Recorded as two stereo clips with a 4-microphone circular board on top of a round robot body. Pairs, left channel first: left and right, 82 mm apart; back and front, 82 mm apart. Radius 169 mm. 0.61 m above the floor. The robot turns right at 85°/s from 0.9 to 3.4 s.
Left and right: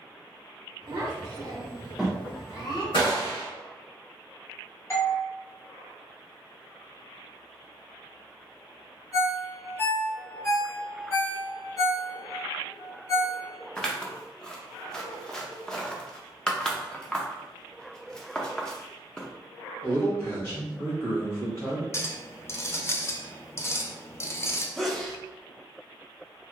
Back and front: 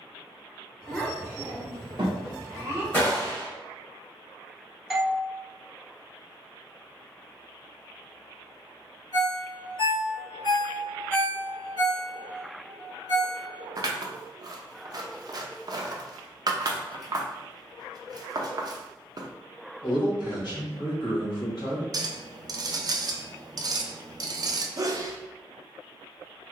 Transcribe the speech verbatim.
A little pension recurring from time.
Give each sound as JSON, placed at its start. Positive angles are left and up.
{"t": 0.9, "sound": "a child speaking", "azimuth_deg": -100, "distance_m": 1.3}
{"t": 2.9, "sound": "a gunshot", "azimuth_deg": 110, "distance_m": 1.9}
{"t": 4.9, "sound": "a doorbell", "azimuth_deg": 85, "distance_m": 1.1}
{"t": 9.1, "sound": "a ringtone", "azimuth_deg": 145, "distance_m": 1.8}
{"t": 13.8, "sound": "scissors", "azimuth_deg": 10, "distance_m": 0.7}
{"t": 19.8, "sound": "a man speaking", "azimuth_deg": 150, "distance_m": 2.0}
{"t": 21.9, "sound": "a clink", "azimuth_deg": 35, "distance_m": 0.5}
{"t": 24.8, "sound": "a sneeze", "azimuth_deg": 5, "distance_m": 0.6}